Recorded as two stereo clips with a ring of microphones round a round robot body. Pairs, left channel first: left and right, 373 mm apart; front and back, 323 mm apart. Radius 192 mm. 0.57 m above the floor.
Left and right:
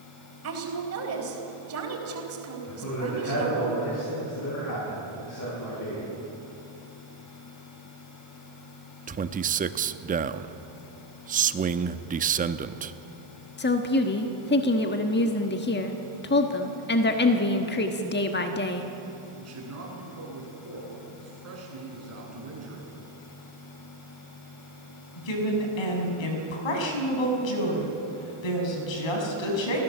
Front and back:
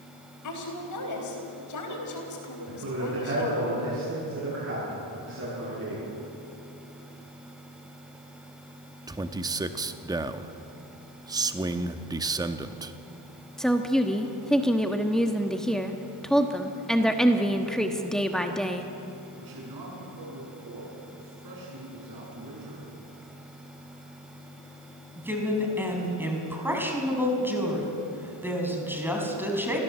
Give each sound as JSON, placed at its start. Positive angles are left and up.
{"t": 0.4, "sound": "a woman speaking", "azimuth_deg": -40, "distance_m": 4.0}
{"t": 2.7, "sound": "a man speaking", "azimuth_deg": 140, "distance_m": 8.0}
{"t": 9.1, "sound": "a man speaking", "azimuth_deg": -120, "distance_m": 0.7}
{"t": 13.6, "sound": "a woman speaking", "azimuth_deg": 85, "distance_m": 1.2}
{"t": 19.4, "sound": "a man speaking", "azimuth_deg": -140, "distance_m": 8.0}
{"t": 25.2, "sound": "a woman speaking", "azimuth_deg": 95, "distance_m": 5.0}